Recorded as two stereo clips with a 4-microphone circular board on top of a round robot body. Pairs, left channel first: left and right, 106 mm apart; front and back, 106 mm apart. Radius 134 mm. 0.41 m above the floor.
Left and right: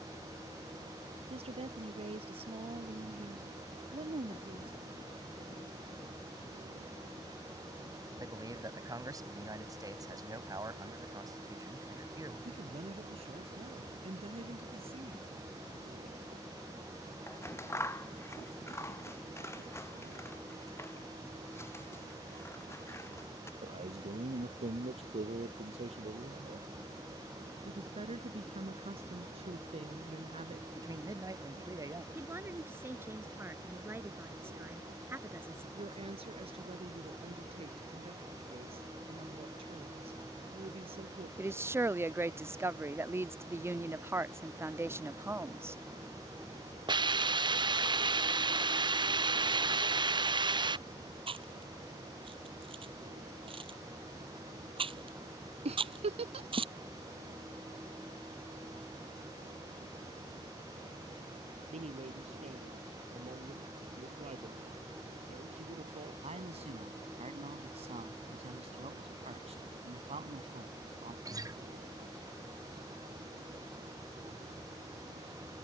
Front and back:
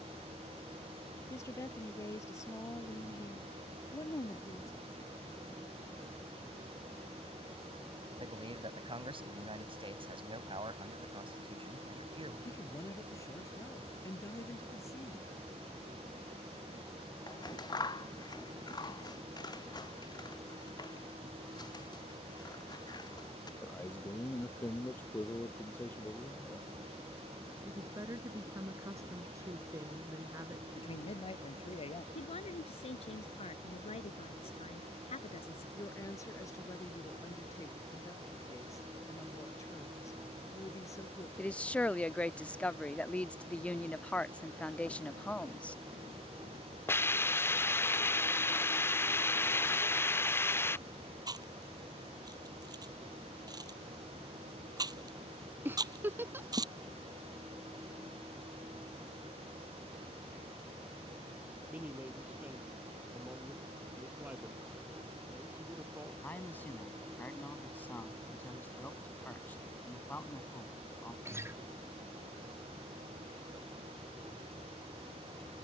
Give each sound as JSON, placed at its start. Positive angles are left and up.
{"t": 1.3, "sound": "a woman speaking", "azimuth_deg": -65}
{"t": 8.2, "sound": "a man speaking", "azimuth_deg": -145}
{"t": 12.4, "sound": "a man speaking", "azimuth_deg": -60}
{"t": 17.3, "sound": "scissors", "azimuth_deg": 30}
{"t": 23.6, "sound": "a man speaking", "azimuth_deg": -70}
{"t": 27.6, "sound": "a woman speaking", "azimuth_deg": -120}
{"t": 30.8, "sound": "a man speaking", "azimuth_deg": -35}
{"t": 32.1, "sound": "a woman speaking", "azimuth_deg": -20}
{"t": 35.8, "sound": "a woman speaking", "azimuth_deg": -60}
{"t": 41.4, "sound": "a woman speaking", "azimuth_deg": -60}
{"t": 46.9, "sound": "a hiss", "azimuth_deg": -60}
{"t": 51.3, "sound": "chewing", "azimuth_deg": -125}
{"t": 55.6, "sound": "a giggle", "azimuth_deg": -110}
{"t": 61.7, "sound": "a man speaking", "azimuth_deg": -105}
{"t": 66.2, "sound": "a man speaking", "azimuth_deg": -75}
{"t": 71.2, "sound": "a guitar", "azimuth_deg": -125}